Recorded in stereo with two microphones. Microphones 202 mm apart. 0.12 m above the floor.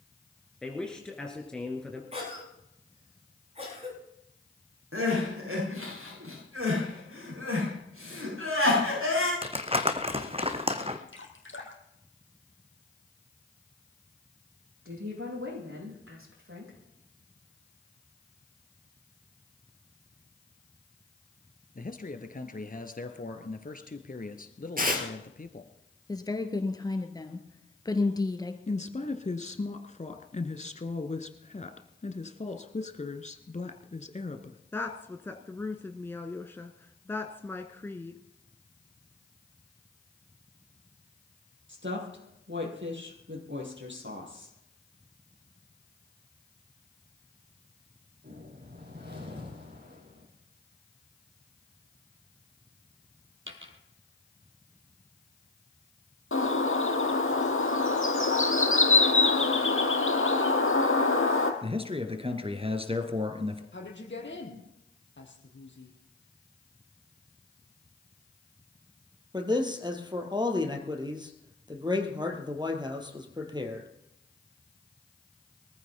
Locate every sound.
0.6 s a man speaking: 5° left (ahead or behind), 2 m
2.1 s a cough: 30° right (ahead or behind), 9 m
4.9 s crying: 75° right (ahead or behind), 9.5 m
9.4 s crumpling: 25° right (ahead or behind), 1.6 m
11.1 s dripping: 65° left (ahead or behind), 3 m
14.8 s a woman speaking: 75° right (ahead or behind), 6.5 m
21.8 s a man speaking: 40° left (ahead or behind), 2 m
24.8 s tearing paper: 40° right (ahead or behind), 3 m
26.1 s a woman speaking: 20° left (ahead or behind), 2.0 m
28.7 s a woman speaking: 35° left (ahead or behind), 1.5 m
34.7 s a woman speaking: 10° left (ahead or behind), 1.2 m
41.7 s a woman speaking: 60° right (ahead or behind), 4 m
48.2 s a whoosh: 50° right (ahead or behind), 4.5 m
53.5 s a dropped coin: 70° right (ahead or behind), 1.9 m
56.3 s a bird: 70° left (ahead or behind), 2.5 m
61.6 s a man speaking: 25° right (ahead or behind), 2 m
63.7 s a woman speaking: 60° left (ahead or behind), 4 m
69.3 s a man speaking: 20° right (ahead or behind), 2.5 m